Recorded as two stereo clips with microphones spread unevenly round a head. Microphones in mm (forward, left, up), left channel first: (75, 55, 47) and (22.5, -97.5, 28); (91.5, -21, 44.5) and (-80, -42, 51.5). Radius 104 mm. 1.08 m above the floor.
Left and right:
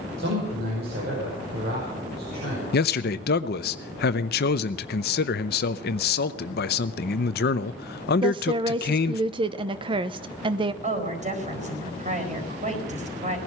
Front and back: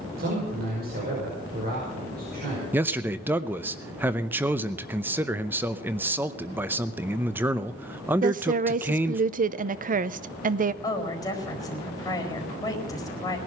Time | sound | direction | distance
0.2 | a man speaking | 140° right | 5.5 m
2.7 | a man speaking | 105° left | 0.6 m
8.2 | a woman speaking | 150° right | 0.7 m
10.8 | a woman speaking | 65° right | 5 m